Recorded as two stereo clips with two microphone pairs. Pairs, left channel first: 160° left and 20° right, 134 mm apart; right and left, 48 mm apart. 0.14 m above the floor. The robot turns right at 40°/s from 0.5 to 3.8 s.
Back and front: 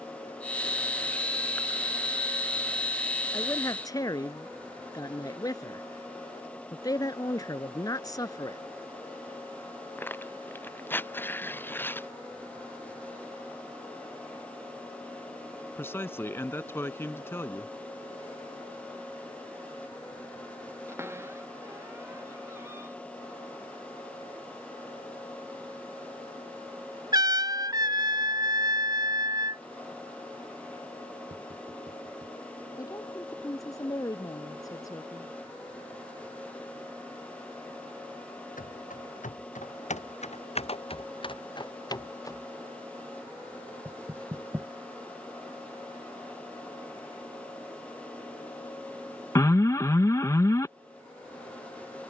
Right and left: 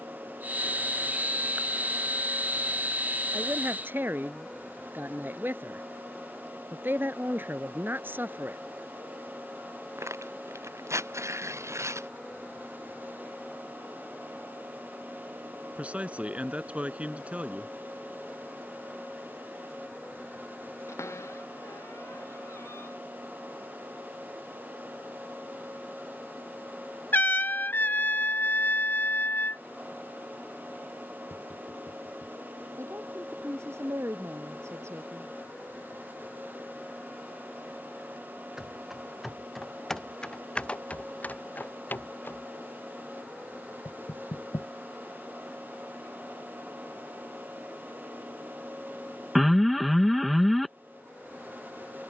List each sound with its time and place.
3.3 s a man speaking: 90° left; by 8.6 s 105° left
10.0 s tearing paper: 85° left
15.8 s a man speaking: 105° left
20.9 s a cupboard door: 90° right
27.1 s a trumpet: 65° right
31.3 s tapping: 55° right
32.8 s a woman speaking: 100° left
38.6 s running footsteps: 170° left; by 42.5 s 135° right
43.9 s knocking: 95° right
49.4 s an alarm: 170° left